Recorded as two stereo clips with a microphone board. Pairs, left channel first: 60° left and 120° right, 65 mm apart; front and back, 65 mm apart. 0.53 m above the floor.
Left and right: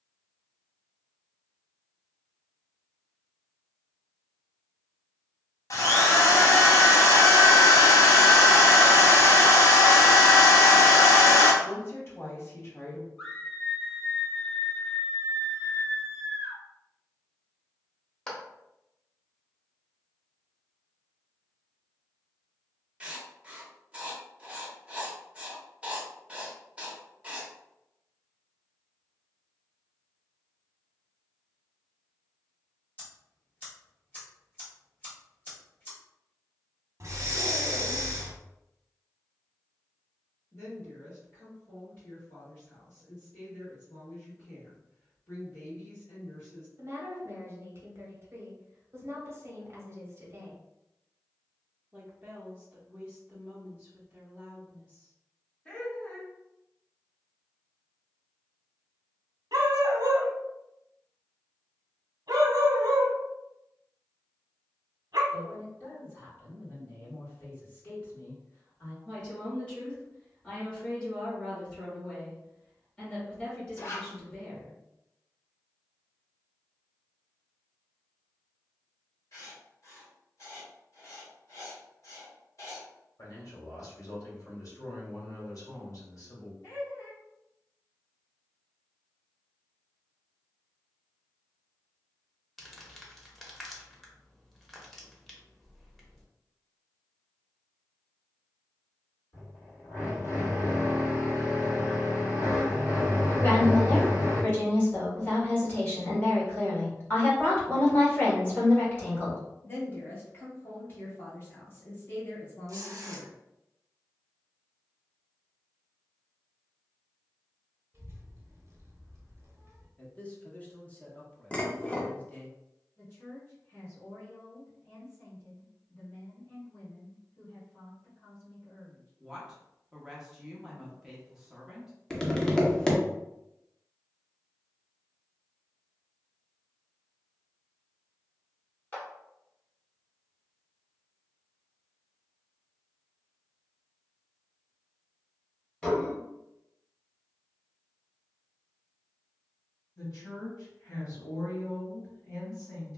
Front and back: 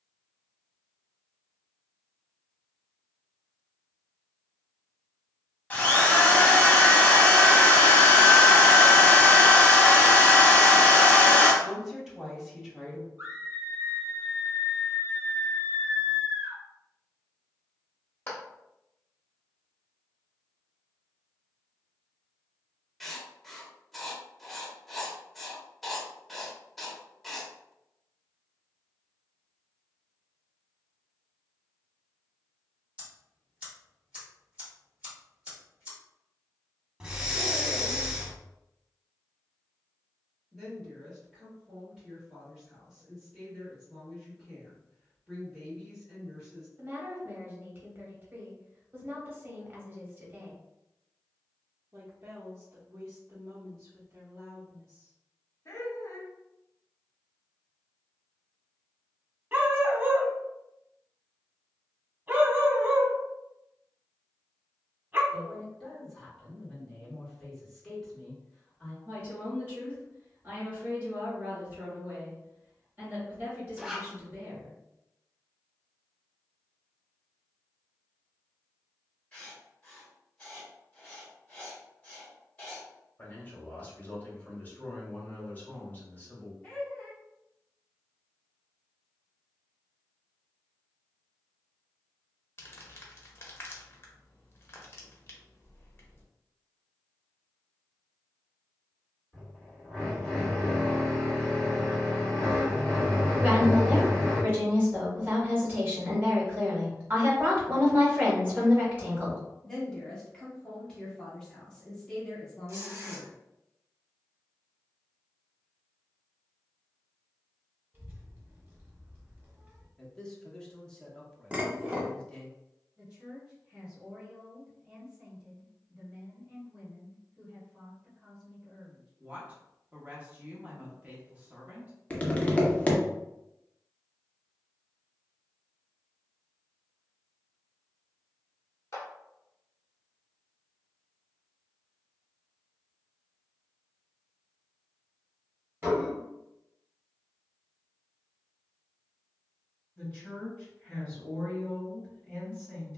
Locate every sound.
5.7 s a drill: 60° left, 0.7 m
11.6 s a woman speaking: 95° left, 1.1 m
13.2 s a scream: 130° left, 1.8 m
18.3 s a clap: 10° right, 0.9 m
23.0 s writing: 85° right, 0.6 m
33.0 s ticking: 110° left, 1.7 m
37.0 s breathing: 110° right, 0.8 m
40.5 s a woman speaking: 95° left, 1.9 m
46.8 s a woman speaking: 140° right, 1.0 m
51.9 s a woman speaking: 165° left, 0.9 m
55.6 s laughter: 10° right, 0.9 m
59.5 s a dog barking: 125° right, 0.7 m
65.3 s a man speaking: 80° left, 1.5 m
69.0 s a woman speaking: 130° left, 1.7 m
73.8 s a zipper: 100° left, 0.8 m
79.3 s writing: 70° left, 1.5 m
83.2 s a man speaking: 60° left, 1.3 m
86.6 s laughter: 75° left, 1.6 m
92.6 s crumpling: 30° right, 0.6 m
99.3 s a drill: 90° left, 1.8 m
103.4 s a woman speaking: 120° left, 1.6 m
109.6 s a woman speaking: 75° left, 0.8 m
112.7 s tearing paper: 145° right, 0.9 m
117.9 s a child speaking: 140° right, 0.9 m
120.0 s a man speaking: 55° left, 0.7 m
121.5 s dishes clattering: 120° left, 0.5 m
123.0 s a woman speaking: 105° left, 1.6 m
129.2 s a woman speaking: 165° left, 0.7 m
132.1 s tapping: 5° right, 0.5 m
138.9 s a clap: 5° left, 0.9 m
145.8 s dishes clattering: 125° left, 1.9 m
150.0 s a woman speaking: 65° left, 1.6 m